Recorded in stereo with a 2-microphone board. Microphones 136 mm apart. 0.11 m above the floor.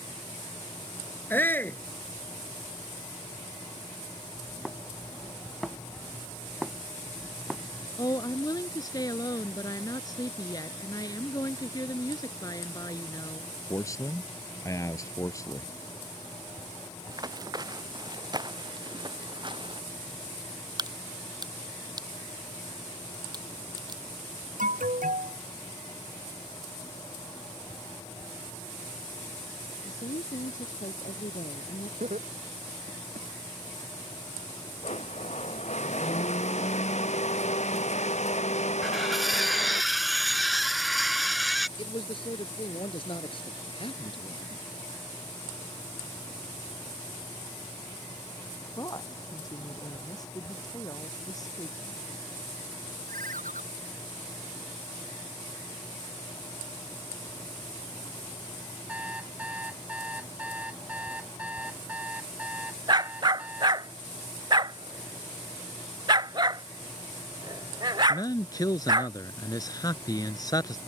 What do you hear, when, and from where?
1.3 s a shout: 15° left (ahead or behind)
4.3 s footsteps: 5° left (ahead or behind); by 7.9 s 5° right (ahead or behind)
8.0 s a woman speaking: 30° left (ahead or behind)
13.7 s a man speaking: 25° left (ahead or behind)
17.1 s running footsteps: 30° right (ahead or behind); by 19.8 s 40° right (ahead or behind)
20.8 s a crack: 30° right (ahead or behind)
24.6 s an alarm: 75° right (ahead or behind)
29.9 s a woman speaking: 70° left (ahead or behind)
32.0 s laughter: 65° right (ahead or behind)
34.8 s a blender: 60° left (ahead or behind)
38.8 s cutlery clinking: centre (ahead or behind)
41.8 s a man speaking: 40° left (ahead or behind)
48.8 s a woman speaking: 30° left (ahead or behind)
53.1 s a ringtone: 80° right
58.9 s an alarm clock: 10° right (ahead or behind)
62.9 s a dog barking: 35° right (ahead or behind)
68.1 s a man speaking: 30° left (ahead or behind)